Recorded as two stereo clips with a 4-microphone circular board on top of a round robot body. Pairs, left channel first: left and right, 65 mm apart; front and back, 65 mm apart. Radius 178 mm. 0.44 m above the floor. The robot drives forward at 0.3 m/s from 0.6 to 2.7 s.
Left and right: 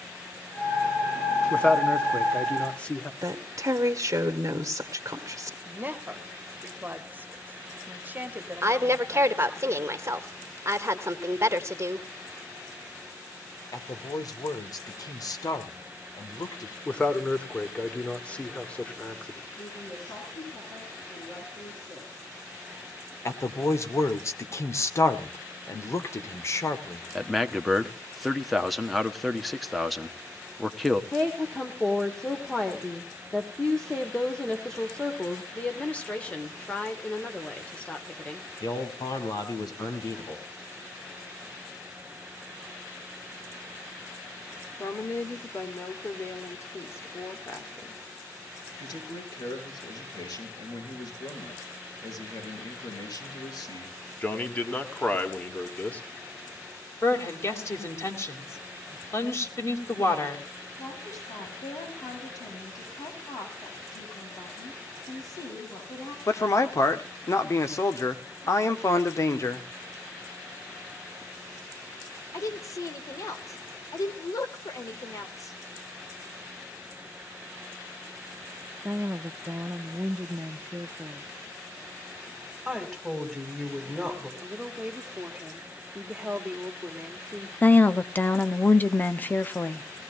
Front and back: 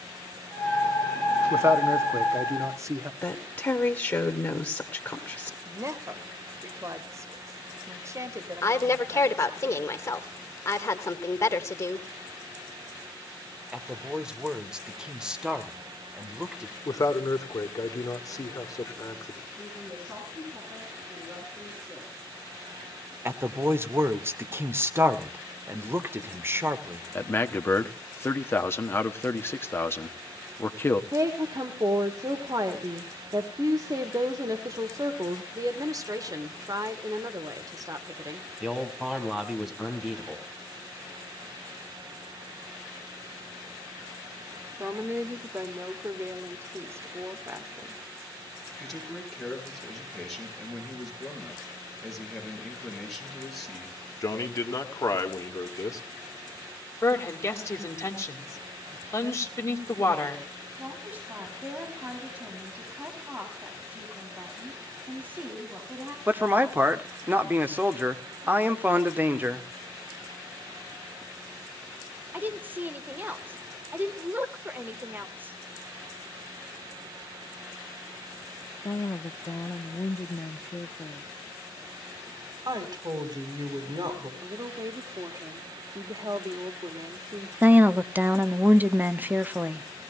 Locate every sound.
1.5 s a man speaking: 150° left, 1.4 m; by 3.1 s 155° left, 1.7 m
3.2 s a woman speaking: 50° right, 1.9 m
5.7 s a woman speaking: 150° right, 2 m
8.6 s a woman speaking: 40° right, 2.0 m
13.7 s a man speaking: 100° left, 2.5 m
16.9 s a man speaking: 20° left, 2.5 m
19.5 s a woman speaking: 115° left, 8 m
23.2 s a man speaking: 130° left, 2 m
27.1 s a man speaking: straight ahead, 1.5 m
31.1 s a woman speaking: 170° left, 2.0 m
35.5 s a woman speaking: 160° left, 2 m
38.6 s a man speaking: 95° left, 4.5 m
44.8 s a woman speaking: 135° left, 2.5 m
48.8 s a man speaking: 85° left, 9 m
54.2 s a man speaking: 25° left, 2.5 m
57.0 s a woman speaking: 50° left, 3.5 m
60.8 s a woman speaking: 115° left, 5 m
66.3 s a man speaking: 120° left, 1.9 m
72.3 s a woman speaking: 120° left, 2.5 m
78.8 s a woman speaking: 40° right, 1.0 m
82.7 s a woman speaking: 175° left, 4 m
84.4 s a woman speaking: 170° right, 2.0 m
87.6 s a woman speaking: 135° left, 1.2 m